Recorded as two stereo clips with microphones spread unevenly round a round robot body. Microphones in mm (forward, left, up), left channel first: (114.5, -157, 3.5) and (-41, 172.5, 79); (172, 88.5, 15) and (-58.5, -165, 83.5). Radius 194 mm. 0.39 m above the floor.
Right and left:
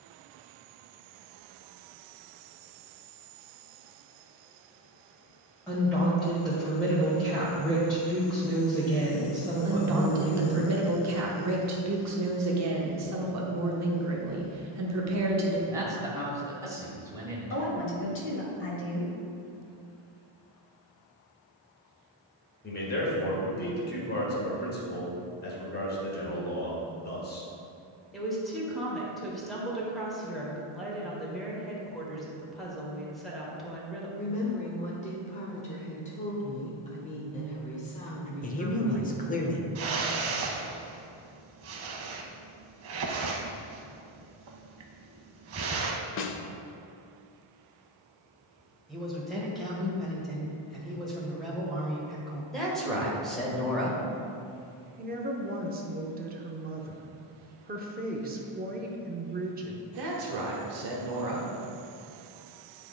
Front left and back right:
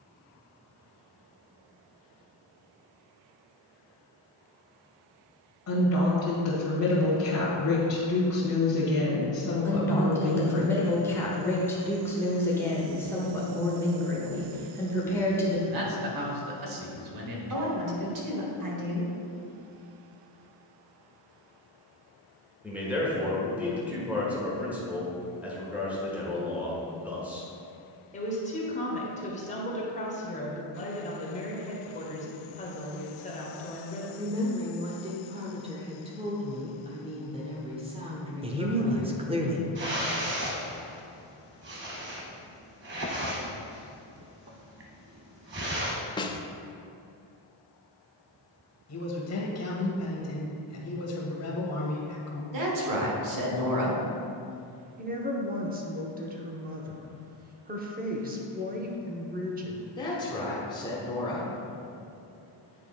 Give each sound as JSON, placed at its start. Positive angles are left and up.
{"t": 5.7, "sound": "a woman speaking", "azimuth_deg": 20, "distance_m": 1.8}
{"t": 9.7, "sound": "a woman speaking", "azimuth_deg": 105, "distance_m": 1.2}
{"t": 15.7, "sound": "a man speaking", "azimuth_deg": -155, "distance_m": 1.5}
{"t": 17.5, "sound": "a woman speaking", "azimuth_deg": -105, "distance_m": 1.8}
{"t": 22.6, "sound": "a man speaking", "azimuth_deg": -35, "distance_m": 1.9}
{"t": 28.1, "sound": "a woman speaking", "azimuth_deg": 10, "distance_m": 1.7}
{"t": 34.2, "sound": "a woman speaking", "azimuth_deg": -55, "distance_m": 1.0}
{"t": 38.4, "sound": "a man speaking", "azimuth_deg": -55, "distance_m": 1.0}
{"t": 39.8, "sound": "a whoosh", "azimuth_deg": 165, "distance_m": 0.6}
{"t": 46.2, "sound": "a snare drum", "azimuth_deg": -20, "distance_m": 0.6}
{"t": 48.9, "sound": "a man speaking", "azimuth_deg": 20, "distance_m": 1.9}
{"t": 52.5, "sound": "a woman speaking", "azimuth_deg": -140, "distance_m": 1.4}
{"t": 55.0, "sound": "a woman speaking", "azimuth_deg": 175, "distance_m": 0.9}
{"t": 60.0, "sound": "a woman speaking", "azimuth_deg": 115, "distance_m": 1.6}